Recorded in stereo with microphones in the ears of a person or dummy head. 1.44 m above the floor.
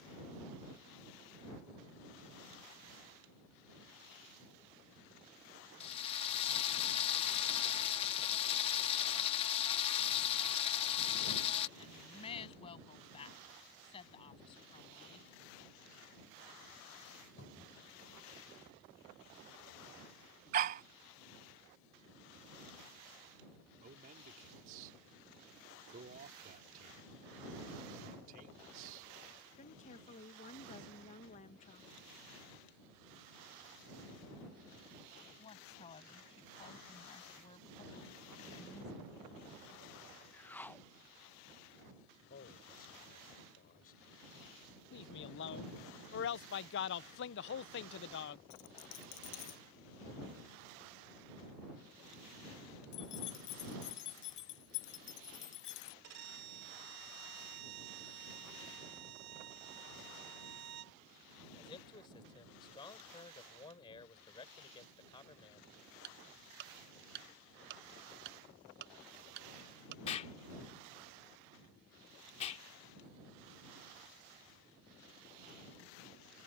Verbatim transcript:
May as well go back, said the officer calmly. No mendicants. Go off that table. Take this. Trim carefully one dozen young lamb chops. Once, however, she called from us were public. Leave me alone, or else, by God, I'll fling the whole thing to the dog. As if to assist him, a strong current of warm air was directed against the copper man.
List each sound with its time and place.
5.8 s a drill: 35° left (ahead or behind)
11.8 s a woman speaking: 35° left (ahead or behind)
17.4 s a cupboard door: 65° left (ahead or behind)
20.5 s a dog barking: 50° right (ahead or behind)
23.8 s a man speaking: 45° right (ahead or behind)
29.6 s a woman speaking: 40° left (ahead or behind)
35.4 s a woman speaking: 35° left (ahead or behind)
40.3 s a whoosh: 10° left (ahead or behind)
42.3 s a man speaking: 50° left (ahead or behind)
44.9 s a man speaking: 65° left (ahead or behind)
48.5 s a dropped coin: 75° left (ahead or behind)
52.9 s keys jangling: 35° left (ahead or behind)
56.0 s a violin: 65° right (ahead or behind)
61.6 s a man speaking: 30° left (ahead or behind)
66.0 s ticking: 60° right (ahead or behind)
70.1 s an explosion: 40° left (ahead or behind)